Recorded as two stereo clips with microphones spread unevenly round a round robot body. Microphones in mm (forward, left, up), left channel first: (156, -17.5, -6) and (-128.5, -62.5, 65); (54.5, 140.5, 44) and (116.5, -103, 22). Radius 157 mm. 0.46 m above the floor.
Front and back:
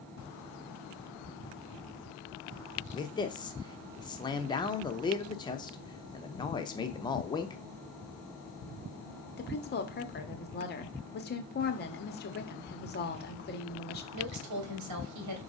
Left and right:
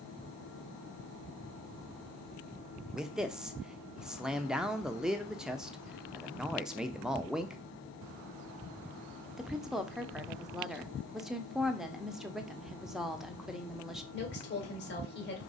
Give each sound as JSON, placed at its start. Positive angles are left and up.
{"t": 3.0, "sound": "a man speaking", "azimuth_deg": 0, "distance_m": 0.7}
{"t": 9.4, "sound": "a woman speaking", "azimuth_deg": 5, "distance_m": 1.3}
{"t": 14.1, "sound": "a woman speaking", "azimuth_deg": 155, "distance_m": 1.9}